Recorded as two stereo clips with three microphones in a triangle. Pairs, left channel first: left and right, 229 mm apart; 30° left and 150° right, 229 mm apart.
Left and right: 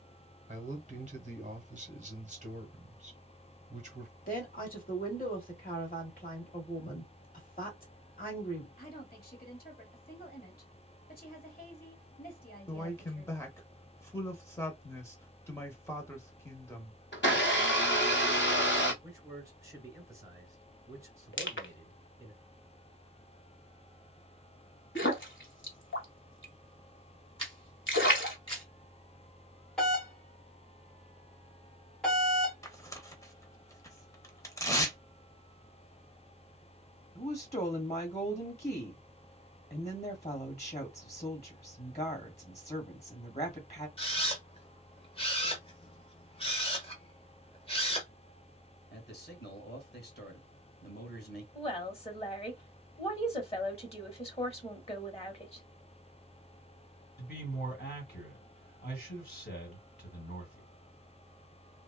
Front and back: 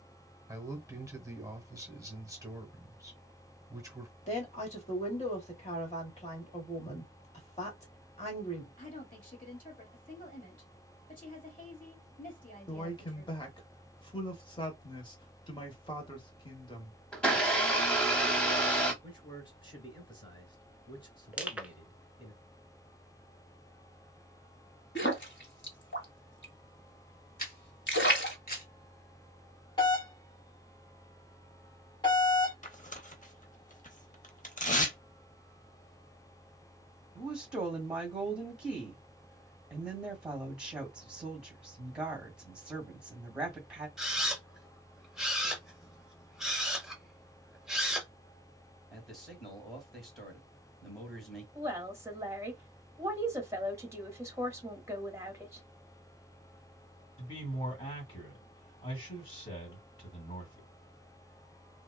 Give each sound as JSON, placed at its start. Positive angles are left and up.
{"t": 0.5, "sound": "a man speaking", "azimuth_deg": -85, "distance_m": 0.9}
{"t": 4.3, "sound": "a woman speaking", "azimuth_deg": 70, "distance_m": 1.5}
{"t": 8.8, "sound": "a woman speaking", "azimuth_deg": 65, "distance_m": 1.5}
{"t": 12.7, "sound": "a man speaking", "azimuth_deg": 35, "distance_m": 0.8}
{"t": 17.1, "sound": "a blender", "azimuth_deg": 115, "distance_m": 1.0}
{"t": 19.0, "sound": "a man speaking", "azimuth_deg": -25, "distance_m": 1.2}
{"t": 21.3, "sound": "crushing", "azimuth_deg": 125, "distance_m": 0.6}
{"t": 24.9, "sound": "a splash", "azimuth_deg": 60, "distance_m": 0.9}
{"t": 27.4, "sound": "a camera shutter", "azimuth_deg": 35, "distance_m": 1.7}
{"t": 29.8, "sound": "a doorbell", "azimuth_deg": 5, "distance_m": 1.7}
{"t": 32.6, "sound": "tearing paper", "azimuth_deg": 25, "distance_m": 0.6}
{"t": 37.1, "sound": "a woman speaking", "azimuth_deg": 125, "distance_m": 1.4}
{"t": 44.0, "sound": "a camera shutter", "azimuth_deg": 125, "distance_m": 1.0}
{"t": 48.9, "sound": "a man speaking", "azimuth_deg": 120, "distance_m": 1.4}
{"t": 51.5, "sound": "a woman speaking", "azimuth_deg": 140, "distance_m": 1.2}
{"t": 57.2, "sound": "a man speaking", "azimuth_deg": 85, "distance_m": 2.0}